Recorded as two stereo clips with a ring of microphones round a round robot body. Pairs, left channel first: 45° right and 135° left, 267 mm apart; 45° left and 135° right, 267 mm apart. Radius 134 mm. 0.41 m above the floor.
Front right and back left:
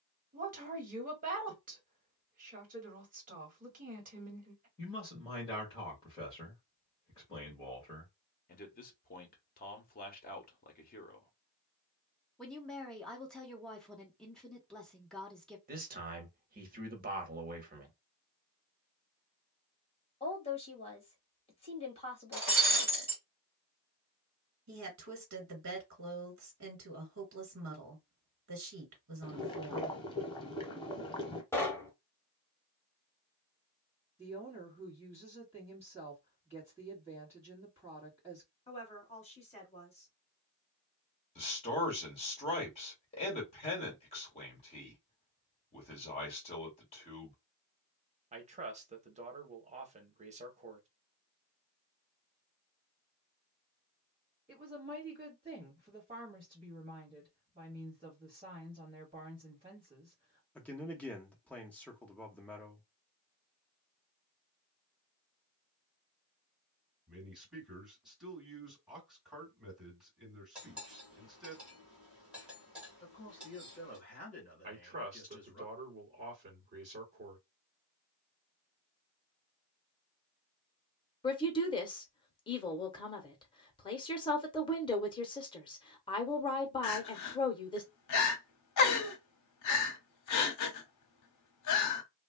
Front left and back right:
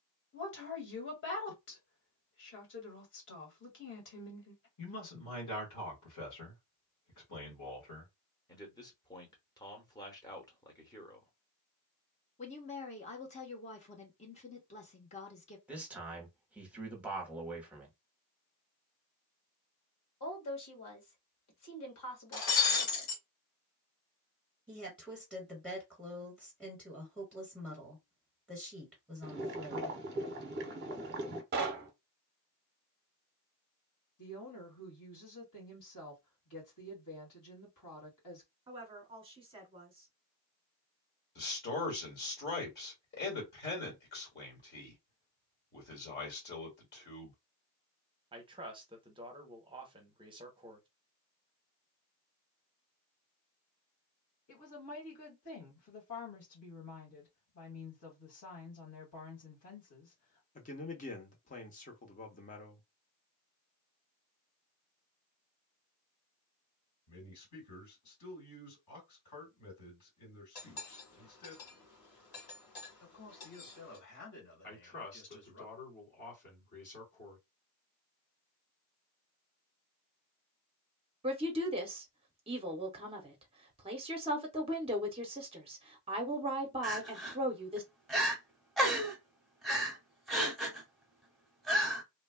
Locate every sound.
0.3 s a woman speaking: 80° left, 1.5 m
4.8 s a man speaking: 25° left, 1.6 m
8.5 s a man speaking: 20° right, 0.9 m
12.4 s a woman speaking: 40° left, 0.9 m
15.7 s a man speaking: 145° left, 1.0 m
20.2 s a woman speaking: 20° left, 1.9 m
22.3 s breaking glass: 50° left, 2 m
24.7 s a woman speaking: 140° left, 1.4 m
29.2 s boiling: 110° right, 0.9 m
31.5 s knocking: 120° right, 0.7 m
34.2 s a woman speaking: 55° left, 2 m
38.7 s a woman speaking: 85° right, 1.4 m
41.4 s a man speaking: 10° left, 1.5 m
48.3 s a man speaking: 170° left, 0.8 m
54.5 s a woman speaking: 65° left, 1.8 m
60.5 s a man speaking: 35° left, 0.8 m
67.1 s a man speaking: 50° left, 2.5 m
70.5 s cutlery clinking: 50° left, 1.8 m
73.0 s a man speaking: 10° left, 2 m
74.6 s a man speaking: 75° left, 1.8 m
81.2 s a woman speaking: 95° right, 0.8 m
86.8 s crying: 45° right, 0.8 m